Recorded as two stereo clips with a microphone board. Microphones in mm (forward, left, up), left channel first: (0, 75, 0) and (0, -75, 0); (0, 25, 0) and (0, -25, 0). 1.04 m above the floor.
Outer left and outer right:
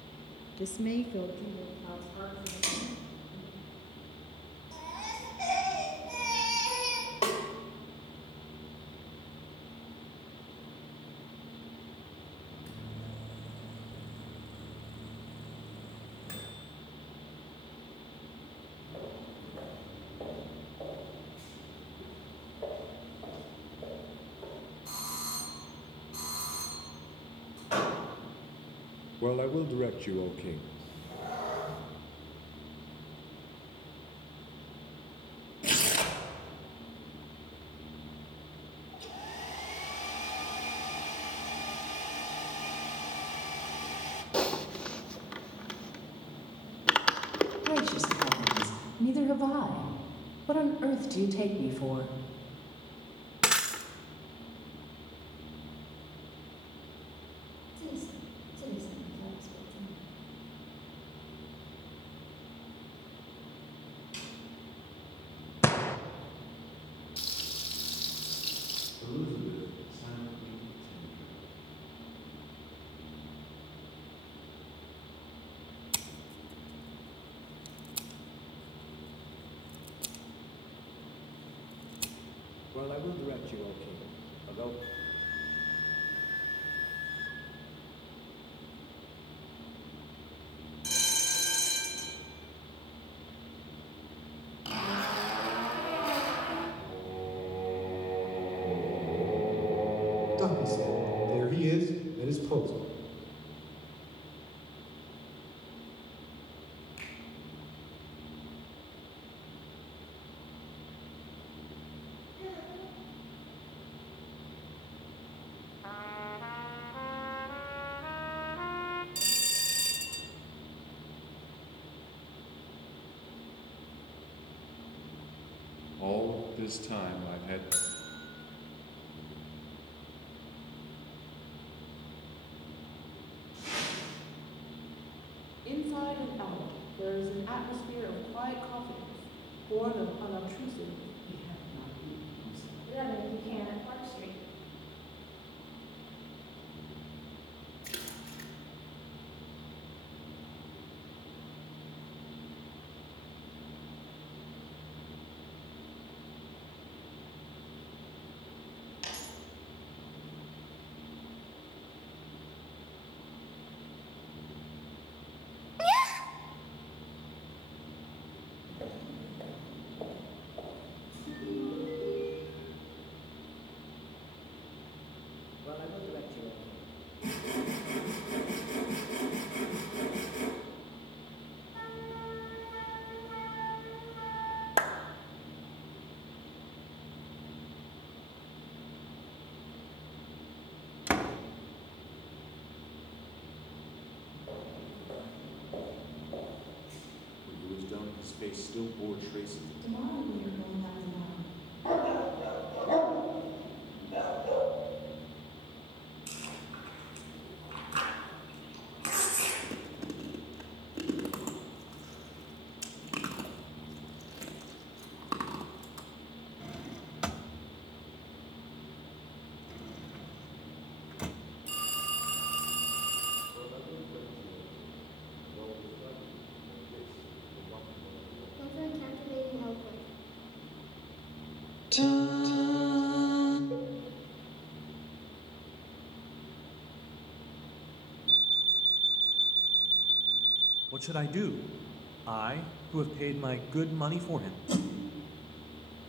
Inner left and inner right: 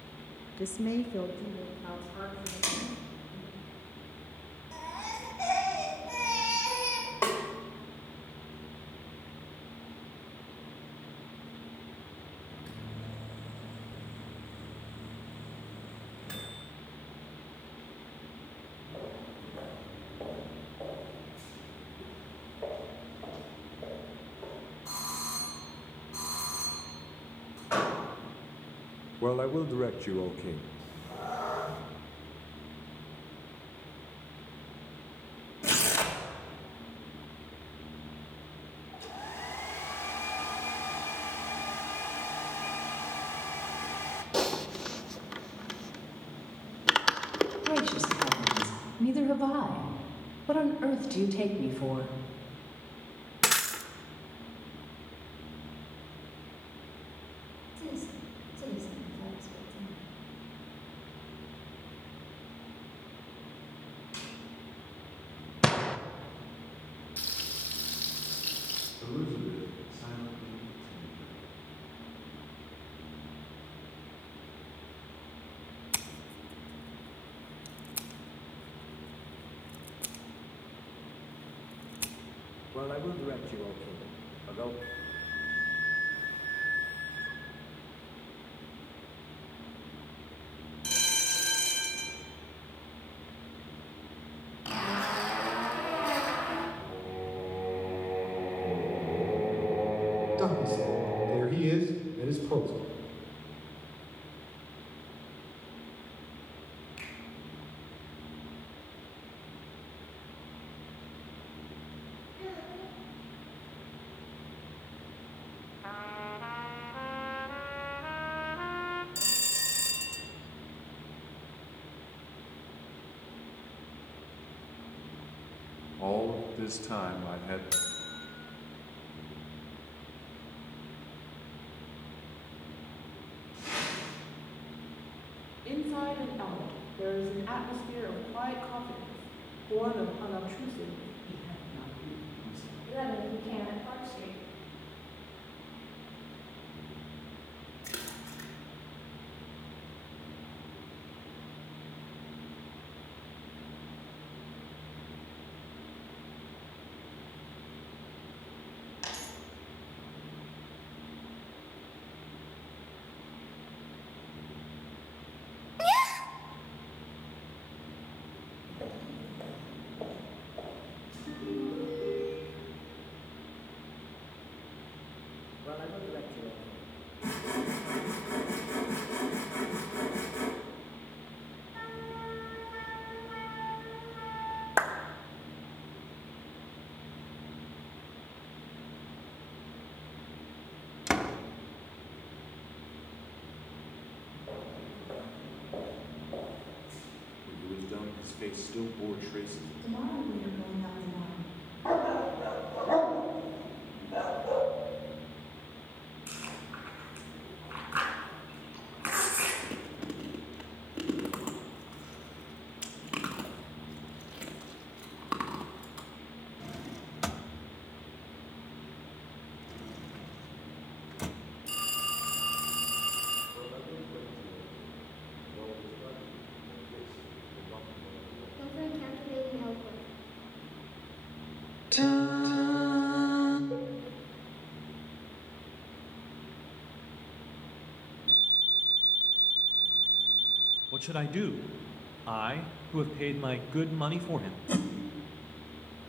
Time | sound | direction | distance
0.6 | a woman speaking | 45° left (ahead or behind) | 0.6 m
2.5 | tape being pulled | 75° left (ahead or behind) | 2.5 m
4.7 | a baby crying | 60° left (ahead or behind) | 2.5 m
7.2 | a snare drum | 45° left (ahead or behind) | 2 m
12.5 | a microwave | 20° left (ahead or behind) | 3 m
18.8 | footsteps | 5° right (ahead or behind) | 5.5 m
24.9 | a doorbell | 70° left (ahead or behind) | 6.5 m
27.7 | a door slam | 55° left (ahead or behind) | 4 m
29.2 | a man speaking | 65° left (ahead or behind) | 0.6 m
30.8 | a cat meowing | 75° left (ahead or behind) | 1.5 m
35.6 | tearing paper | 65° left (ahead or behind) | 1.3 m
38.9 | a hair dryer | 55° left (ahead or behind) | 0.9 m
44.3 | typing on a keyboard | 5° left (ahead or behind) | 0.5 m
47.7 | a woman speaking | 25° left (ahead or behind) | 2 m
53.4 | breaking glass | 5° right (ahead or behind) | 0.7 m
57.8 | a woman speaking | 65° left (ahead or behind) | 3.5 m
64.1 | a snare drum | 60° left (ahead or behind) | 4 m
65.6 | a gunshot | 15° left (ahead or behind) | 0.7 m
67.2 | frying | 40° left (ahead or behind) | 1.2 m
69.0 | a man speaking | 60° left (ahead or behind) | 3.5 m
75.9 | scissors | 35° right (ahead or behind) | 0.5 m
82.7 | a man speaking | 55° left (ahead or behind) | 1.4 m
84.8 | a flute | 45° left (ahead or behind) | 1.5 m
90.8 | a bell | 25° left (ahead or behind) | 3 m
94.7 | a zipper | 40° left (ahead or behind) | 3.5 m
96.8 | singing | 30° right (ahead or behind) | 4.5 m
100.4 | a man speaking | 25° right (ahead or behind) | 2.5 m
107.0 | a finger snap | 20° left (ahead or behind) | 4.5 m
112.4 | a child speaking | 25° left (ahead or behind) | 7 m
115.8 | a trumpet | 20° left (ahead or behind) | 0.8 m
119.2 | a bell | 55° right (ahead or behind) | 0.9 m
126.0 | a man speaking | 70° left (ahead or behind) | 1.1 m
127.7 | a buzzer | 15° left (ahead or behind) | 1.7 m
133.5 | a whoosh | 50° left (ahead or behind) | 7.5 m
135.7 | a woman speaking | 30° left (ahead or behind) | 2.5 m
141.3 | a man speaking | 70° left (ahead or behind) | 5.5 m
142.9 | a woman speaking | 45° left (ahead or behind) | 4.5 m
147.8 | a splash | 80° left | 1.8 m
159.0 | a dropped coin | 75° left (ahead or behind) | 3 m
165.8 | a gasp | 5° right (ahead or behind) | 0.5 m
168.7 | footsteps | 5° right (ahead or behind) | 1.0 m
171.1 | a ringtone | 50° left (ahead or behind) | 6.5 m
175.7 | a man speaking | 45° left (ahead or behind) | 1.7 m
177.2 | sawing | 60° left (ahead or behind) | 1.5 m
181.7 | a flute | 25° left (ahead or behind) | 2 m
184.8 | a clap | 50° right (ahead or behind) | 1.0 m
191.1 | a door slam | 10° right (ahead or behind) | 0.7 m
194.3 | footsteps | 25° left (ahead or behind) | 4.5 m
197.5 | a man speaking | 40° left (ahead or behind) | 2 m
199.8 | a woman speaking | 45° left (ahead or behind) | 4 m
201.8 | a dog barking | 60° left (ahead or behind) | 2.5 m
206.3 | chewing | 35° right (ahead or behind) | 3.5 m
209.6 | chewing | 20° right (ahead or behind) | 1.2 m
216.6 | a drawer | 5° right (ahead or behind) | 0.6 m
221.7 | a phone ringing | 15° left (ahead or behind) | 2.5 m
223.5 | a man speaking | 20° right (ahead or behind) | 4 m
228.6 | a woman speaking | 25° left (ahead or behind) | 1.9 m
231.9 | singing | 40° left (ahead or behind) | 0.8 m
233.7 | a cowbell | 50° right (ahead or behind) | 0.9 m
238.3 | an alarm | 65° left (ahead or behind) | 1.2 m
240.9 | a man speaking | 20° right (ahead or behind) | 0.6 m
244.7 | a whoosh | 35° left (ahead or behind) | 0.9 m